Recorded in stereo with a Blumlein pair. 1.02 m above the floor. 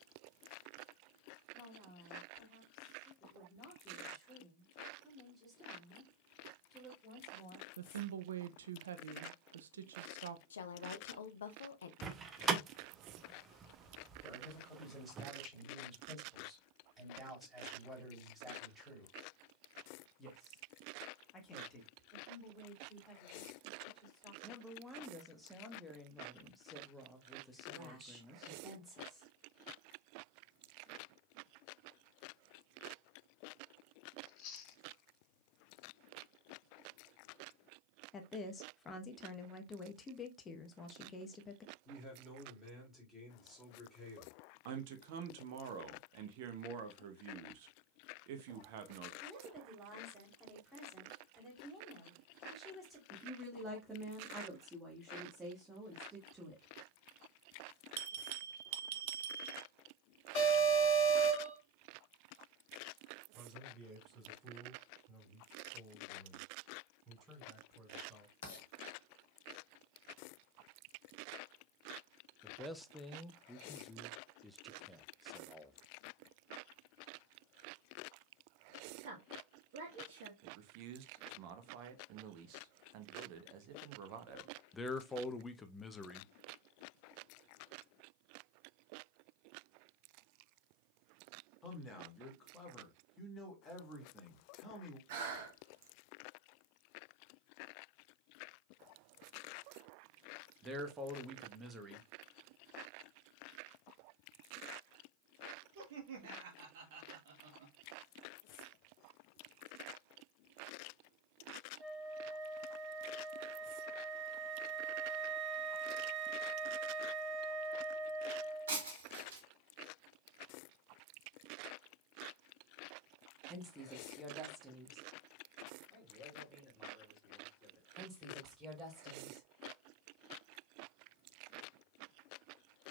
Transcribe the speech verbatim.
No, no, perhaps it would not be retreating. Come in just a moment. To look once more. The thimble weighed too heavy. The stitches stopped. Shall I write to old Buffalo and... There are difficulties in establishing England's principles, and doubts as to whether it is exactly true. Yes. I can't take it. The thimble weighed too heavy. The stitches stopped. Number one doesn't sound very inviting, said Rob with a similar grimace. Consensus. At this, Phronsie turned and wiped away two big tears while she gazed up at the... We have known a man to gain the sobriquet. I'm to come tomorrow and hear more of her views. If you have no... Elizabeth Eliza had a present and a piano. She was to... If you really like the man, I don't see why you shouldn't say so and stick to it. Rosanna behaves as a fool, no old woman. We turn back toward the south. The best thing we can do is to camp, said Oliver. Stop. Let me show you. It refused to modify it in the least, and voted as if in bravado. There followed a week of misery. Come now, you're clever. You know everything. Tell me... There followed a week of misery. Hence these obscure destinies. I really don't mean that Mother was the one with it. Hence these obscure destinies.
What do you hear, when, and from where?
1.5 s a woman speaking: straight ahead, 2.5 m
7.8 s a woman speaking: 65° right, 0.6 m
10.5 s a woman speaking: 65° left, 0.7 m
12.0 s a door slam: 25° right, 0.6 m
14.2 s a man speaking: 15° right, 3 m
20.2 s a man speaking: 25° left, 1.5 m
22.1 s a woman speaking: 25° left, 3 m
24.4 s a woman speaking: 5° left, 1.1 m
27.7 s a woman speaking: 10° right, 2.5 m
34.2 s chewing: 40° left, 0.6 m
38.1 s a woman speaking: 20° left, 0.8 m
41.9 s a man speaking: 5° right, 2.5 m
44.6 s a man speaking: 50° right, 0.8 m
49.2 s a woman speaking: 5° right, 3 m
53.1 s a woman speaking: 10° right, 1.5 m
58.0 s a bell: 50° right, 0.5 m
60.4 s an alarm: 45° left, 2.5 m
63.3 s a man speaking: 20° right, 3.5 m
68.4 s writing: 60° left, 1.6 m
72.4 s a man speaking: 5° left, 0.5 m
79.0 s a woman speaking: 55° right, 1.2 m
80.4 s a man speaking: 45° right, 0.8 m
84.7 s a man speaking: 15° left, 0.6 m
91.6 s a man speaking: 15° left, 1.8 m
95.1 s breathing: 50° right, 1.0 m
100.6 s a man speaking: 15° right, 1.0 m
105.8 s laughter: 55° right, 1.4 m
111.8 s a flute: 15° right, 3 m
118.7 s breaking glass: 65° right, 1.8 m
123.5 s a woman speaking: 10° right, 1.3 m
125.9 s a man speaking: 15° left, 2.5 m
128.0 s a woman speaking: 20° right, 3 m